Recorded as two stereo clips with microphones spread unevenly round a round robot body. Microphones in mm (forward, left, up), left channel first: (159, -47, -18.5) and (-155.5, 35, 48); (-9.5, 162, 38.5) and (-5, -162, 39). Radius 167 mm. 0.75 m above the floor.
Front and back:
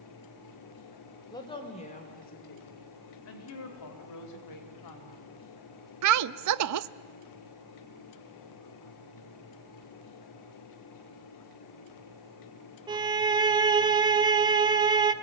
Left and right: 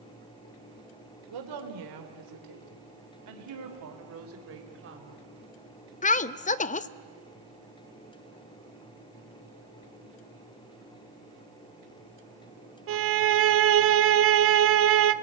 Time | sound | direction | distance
1.3 | a woman speaking | 90° right | 4 m
6.0 | a woman speaking | 145° left | 0.7 m
12.9 | a violin | 130° right | 0.6 m